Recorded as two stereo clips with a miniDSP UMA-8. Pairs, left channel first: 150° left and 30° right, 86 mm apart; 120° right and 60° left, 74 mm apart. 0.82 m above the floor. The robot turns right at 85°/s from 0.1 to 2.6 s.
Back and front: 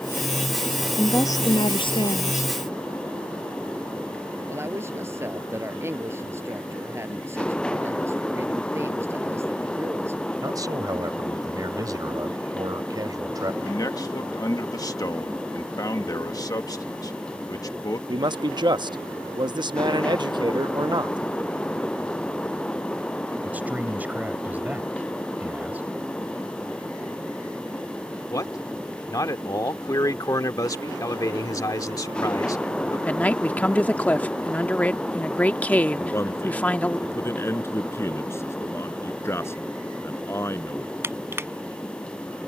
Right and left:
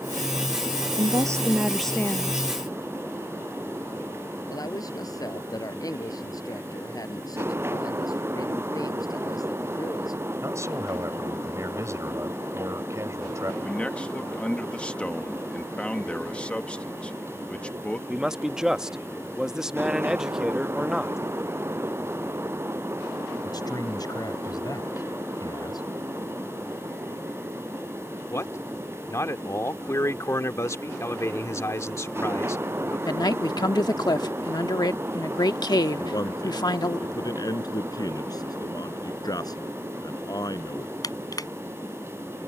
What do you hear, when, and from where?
1.0 s a woman speaking: 80° left; by 2.5 s 150° right
4.5 s a woman speaking: 90° right
10.4 s a man speaking: 15° left
13.6 s a man speaking: 170° left
18.1 s a man speaking: 20° right
23.4 s a man speaking: 100° right
28.3 s a man speaking: 165° right
33.1 s a man speaking: 140° right
36.0 s a man speaking: 150° right
41.0 s crushing: 90° right